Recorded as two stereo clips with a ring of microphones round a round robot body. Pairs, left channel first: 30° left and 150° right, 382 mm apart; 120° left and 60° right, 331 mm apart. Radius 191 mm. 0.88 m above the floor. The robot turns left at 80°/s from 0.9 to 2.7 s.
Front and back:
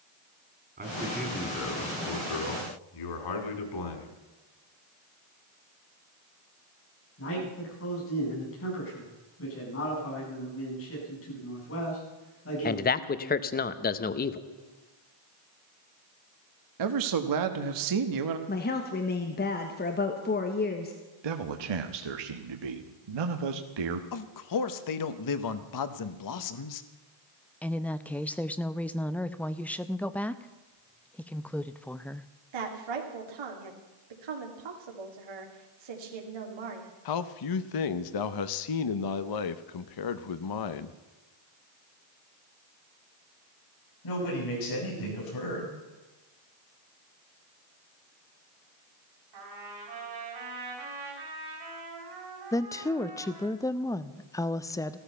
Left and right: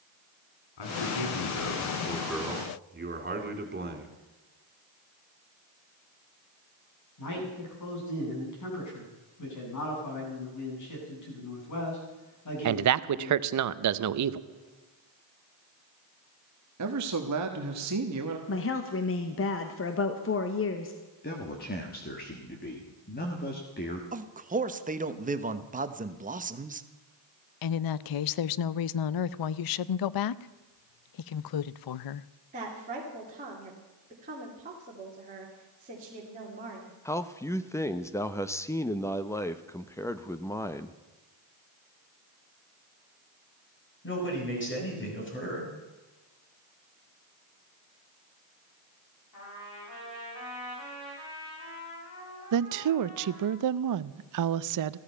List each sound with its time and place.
0.8 s a man speaking: 145° left, 3.5 m; by 4.2 s straight ahead, 3.5 m
7.2 s a man speaking: 90° left, 8.5 m
12.7 s a man speaking: 35° right, 0.7 m
16.8 s a man speaking: 110° right, 1.1 m
18.5 s a woman speaking: 85° left, 1.2 m
21.2 s a man speaking: 175° right, 1.3 m
24.1 s a man speaking: 5° left, 1.2 m
27.6 s a woman speaking: 115° left, 0.5 m
32.5 s a woman speaking: 130° right, 2.5 m
37.0 s a man speaking: 40° left, 0.9 m
44.0 s a man speaking: 65° left, 7.5 m
49.3 s a trumpet: 170° left, 6.5 m
52.5 s a woman speaking: 50° right, 0.5 m